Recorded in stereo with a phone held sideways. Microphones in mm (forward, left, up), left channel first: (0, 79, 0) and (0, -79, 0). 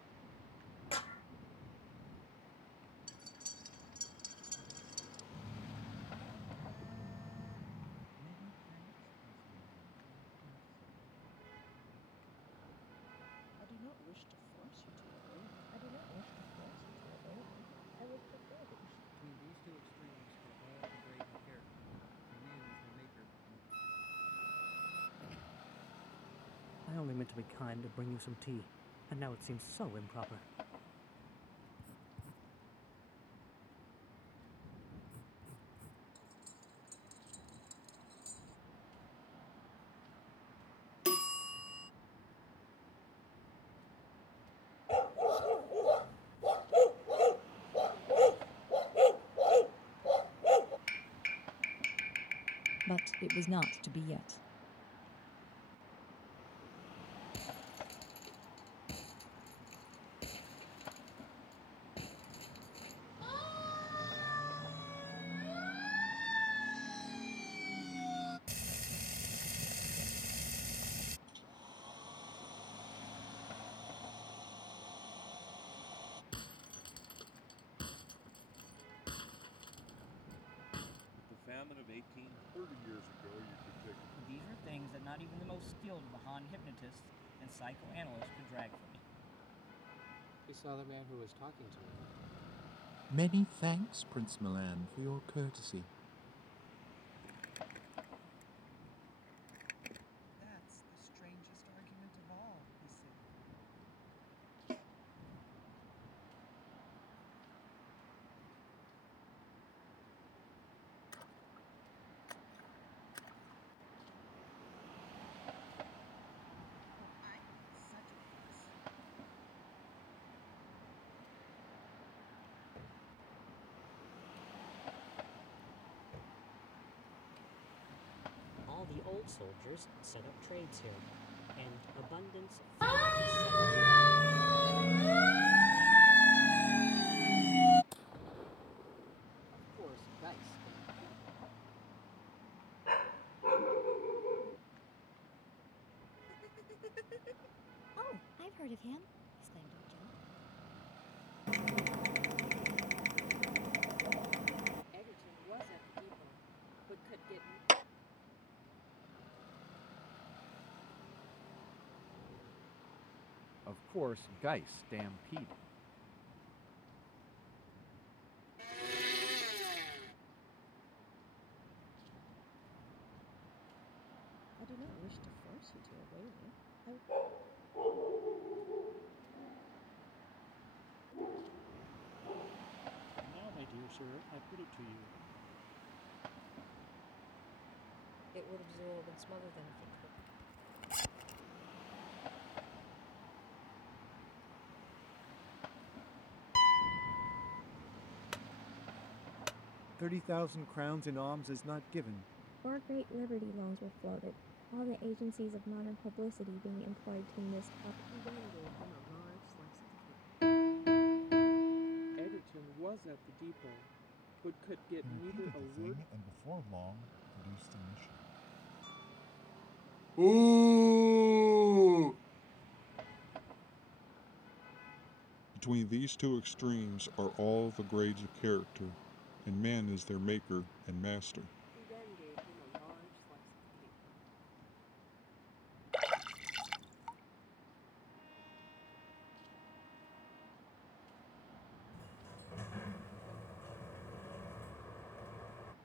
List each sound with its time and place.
0.9 s a clap: 35° left (ahead or behind)
3.1 s cutlery clinking: 60° right (ahead or behind)
5.3 s a phone buzzing: 20° right (ahead or behind)
8.2 s a man speaking: 65° right (ahead or behind)
13.6 s a woman speaking: 40° left (ahead or behind)
15.7 s a woman speaking: 60° right (ahead or behind)
19.1 s a man speaking: 10° right (ahead or behind)
23.7 s a flute: 50° left (ahead or behind)
25.2 s a whoosh: 10° right (ahead or behind)
26.9 s a man speaking: 15° left (ahead or behind)
31.7 s writing: 65° left (ahead or behind)
36.1 s cutlery clinking: 85° right
41.0 s a bell: 5° right (ahead or behind)
44.9 s a dog barking: 40° left (ahead or behind)
50.9 s a clap: 70° left (ahead or behind)
52.9 s a woman speaking: 40° left (ahead or behind)
57.3 s breaking glass: 35° left (ahead or behind)
63.2 s a siren: 35° left (ahead or behind); by 68.4 s centre (ahead or behind)
68.5 s frying: 70° right (ahead or behind)
71.3 s a hair dryer: 25° right (ahead or behind)
76.3 s breaking glass: 30° left (ahead or behind)
81.2 s a man speaking: 70° left (ahead or behind)
82.5 s a man speaking: 15° right (ahead or behind)
84.2 s a man speaking: 5° left (ahead or behind)
90.5 s a man speaking: 35° right (ahead or behind)
93.1 s a man speaking: 30° right (ahead or behind)
97.2 s crumpling: 60° right (ahead or behind)
100.4 s a woman speaking: 80° left
104.7 s a snare drum: 60° right (ahead or behind)
111.1 s a splash: 25° left (ahead or behind)
117.0 s a woman speaking: 70° right (ahead or behind)
122.8 s a cupboard door: 80° right
128.7 s a man speaking: 40° left (ahead or behind)
132.8 s a siren: 10° left (ahead or behind)
137.9 s a gunshot: centre (ahead or behind)
139.5 s a man speaking: 30° right (ahead or behind)
142.9 s a dog barking: 70° left (ahead or behind)
146.3 s laughter: 75° left (ahead or behind)
148.0 s a woman speaking: 40° left (ahead or behind)
151.5 s typing on a keyboard: 50° right (ahead or behind)
154.9 s a woman speaking: 70° right (ahead or behind)
157.7 s a clap: 55° right (ahead or behind)
163.7 s a man speaking: 10° right (ahead or behind)
168.6 s a blender: 65° right (ahead or behind)
174.6 s a woman speaking: 30° right (ahead or behind)
177.1 s a dog barking: 55° left (ahead or behind)
183.2 s a man speaking: 40° right (ahead or behind)
188.3 s a woman speaking: 45° right (ahead or behind)
190.2 s a zipper: 60° left (ahead or behind)
196.6 s a piano: 55° left (ahead or behind)
198.3 s a clunk: 5° right (ahead or behind)
200.0 s a man speaking: 15° right (ahead or behind)
202.6 s a woman speaking: 65° right (ahead or behind)
208.1 s a woman speaking: 20° left (ahead or behind)
210.4 s a piano: 80° left
212.2 s a woman speaking: 80° right
215.0 s a man speaking: 50° right (ahead or behind)
218.8 s a piano: 30° right (ahead or behind)
220.2 s a shout: 10° right (ahead or behind)
225.6 s a man speaking: 45° left (ahead or behind)
231.8 s a woman speaking: 10° left (ahead or behind)
235.9 s a splash: 5° right (ahead or behind)
238.1 s a trumpet: 50° right (ahead or behind)
241.9 s a sliding door: 15° left (ahead or behind)